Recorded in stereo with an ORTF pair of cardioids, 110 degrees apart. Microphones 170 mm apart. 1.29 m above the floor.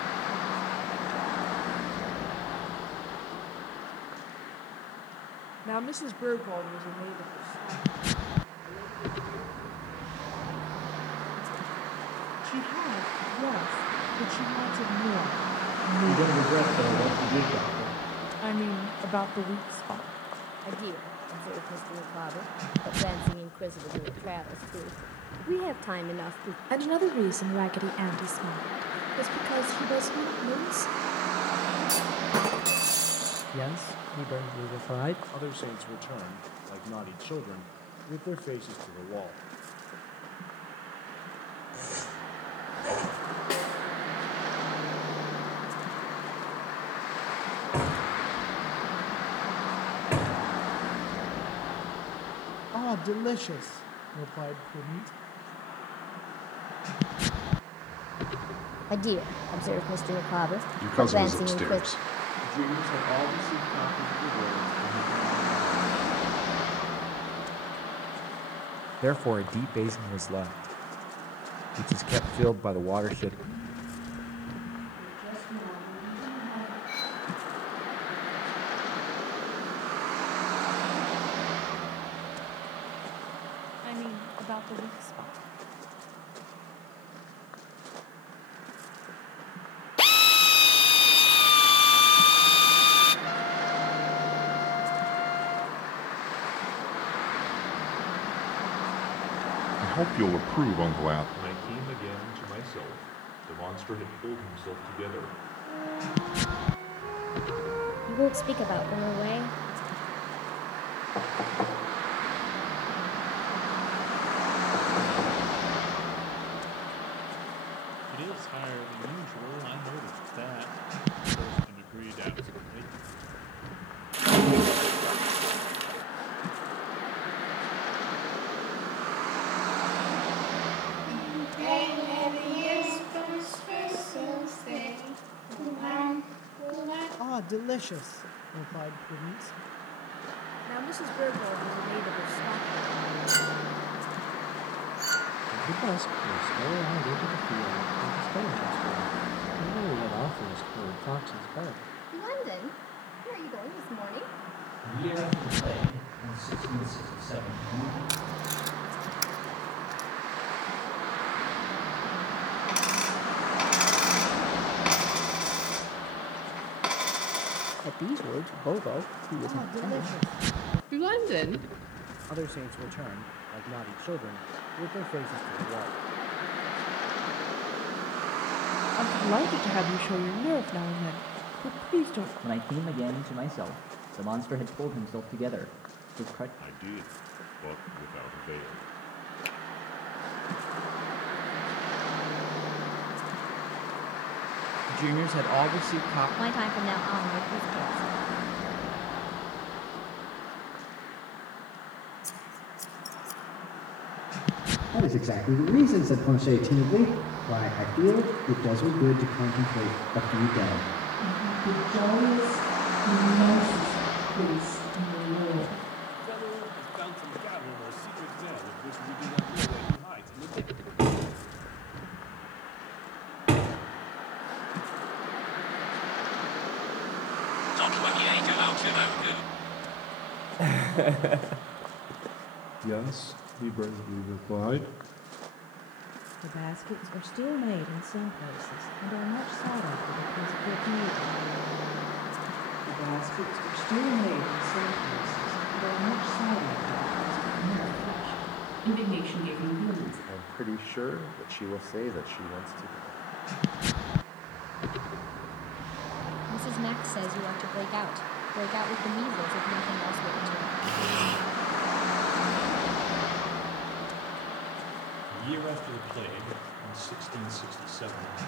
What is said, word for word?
Now, Missus Birdwald was a native. She had, yes, but she wanted more. You're going to regret, though, what you did about her. I mean, about the weak spot. I did, observed Mister Father, advancing inquisitively at Travis, too. We have time enough to... And another reason Raggedy Andy smiled was because he was not noticing. Yes, he bravely replied. Other saints returned, like naughty children, with their faces to the wall. Oh, delicious, replied Prudence. I did, observed Mister Micawber. Your cousin is upstairs. Dreams have all received copies of the words. Therefore, a deep basin was left, which is kept filled by the watershed. I mean, about the weak spot. I hope you'll approve, Uncle Al. When I came again to myself, the monster had pulled himself together. You won't speak about going away? It is higher than usual, I noticed that. First and agreed absently. Delicious, replied Prudence. Now, Missus Birdwald was a native of Scotland. The dusk was still out into the field and the stones were. He knew that often was heard foxes bark. London? Where are you going this morning? A year after the plague, in sixteen sixty-seven. At these words, Bobo, who was not delicious. To London? Other saints returned, like naughty children, with their faces to the wall. I'm delighted to have you show your nerve now and then, but please don't... When I came again to myself, the monster had pulled himself together. His crutch... I did, but without avail. Juniors had all received copies. My time from now onward is past. That is exactly the reason, said Planchet timidly, why I feel it does me good to contemplate a few dead. The jolliest and nicest place in the world. Federal has found some cavern or secret veil of which we do not know where he hides in the thicket. Yes, he bravely replied. The baskets are still made in some places and are much sought after because of their beauty. The baskets are still made in some places and are much sought after because of their flesh. Indignation gave him vehemence. I'm pretty sure that she will say that she wants to go. Missus Max says you are to break out. Break out with the measles if nothing else will interrupt. A year after the plague, in sixteen sixty-seven,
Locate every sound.
5.7 s a woman speaking: 50° left, 0.7 m; by 12.3 s 45° right, 9 m
12.4 s a woman speaking: 55° right, 1.8 m
16.1 s a man speaking: 45° right, 2 m
18.4 s a woman speaking: 10° left, 1.0 m
20.6 s a woman speaking: 10° right, 0.6 m
26.7 s a woman speaking: 65° right, 1.1 m
31.9 s a clunk: 20° right, 1.1 m
33.5 s a man speaking: 15° left, 0.9 m
35.3 s a man speaking: 30° left, 1.1 m
41.7 s a zipper: 10° right, 8.5 m
43.5 s a snare drum: 65° left, 5 m
47.7 s a door slam: 15° right, 4.5 m
52.7 s a man speaking: 35° left, 1.3 m
58.9 s a woman speaking: 15° left, 0.8 m
60.8 s a man speaking: 5° left, 2.5 m
62.4 s a woman speaking: 70° right, 3 m
69.0 s a man speaking: 15° right, 0.6 m
73.4 s a phone buzzing: 30° left, 5.5 m
75.0 s a woman speaking: 65° right, 9 m
76.9 s cutlery clinking: 70° left, 4 m
83.8 s a woman speaking: 45° right, 0.9 m
90.0 s a drill: 35° left, 0.7 m
93.2 s a trumpet: 45° left, 2.5 m
99.8 s a man speaking: 5° right, 0.8 m
101.3 s a man speaking: 5° right, 4 m
105.6 s a flute: 30° right, 10 m
108.1 s a woman speaking: 35° left, 0.8 m
111.2 s knocking: 20° left, 2.5 m
118.1 s a man speaking: 50° right, 1.2 m
124.1 s a splash: 35° right, 1.6 m
131.1 s singing: 50° right, 2.5 m
137.2 s a man speaking: 45° left, 0.8 m
140.7 s a woman speaking: 65° right, 0.7 m
143.3 s a clink: 20° right, 1.0 m
145.5 s a man speaking: 30° left, 1.2 m
152.1 s a woman speaking: 15° left, 2.5 m
154.8 s a man speaking: 15° right, 9.5 m
158.1 s tape being pulled: 20° right, 0.7 m
162.7 s a dropped coin: 5° right, 4.5 m
167.8 s a man speaking: 20° left, 0.6 m
169.4 s a man speaking: 50° right, 0.9 m
170.9 s a woman speaking: 60° right, 0.9 m
172.3 s a man speaking: 15° right, 0.6 m
179.0 s a woman speaking: 10° left, 0.8 m
182.4 s a man speaking: 15° right, 1.2 m
186.6 s a man speaking: 35° left, 1.1 m
189.4 s a finger snap: 35° left, 0.8 m
194.9 s a woman speaking: 60° right, 1.0 m
196.4 s a woman speaking: 5° left, 1.0 m
202.2 s scissors: 20° left, 3 m
204.9 s a man speaking: 35° left, 3 m
211.2 s a woman speaking: 30° right, 9.5 m
216.1 s a man speaking: 35° left, 2.5 m
221.0 s a door slam: 40° right, 3.5 m
227.8 s whispering: 30° left, 0.6 m
230.6 s laughter: 45° right, 1.0 m
232.8 s a man speaking: 25° left, 1.5 m
236.4 s a woman speaking: 65° left, 1.0 m
242.9 s a woman speaking: 50° left, 3 m
247.6 s a woman speaking: 60° right, 8 m
250.3 s a man speaking: 15° left, 1.5 m
256.5 s a woman speaking: 30° right, 1.2 m
260.8 s breathing: 55° right, 0.7 m
265.3 s a man speaking: 70° right, 3.5 m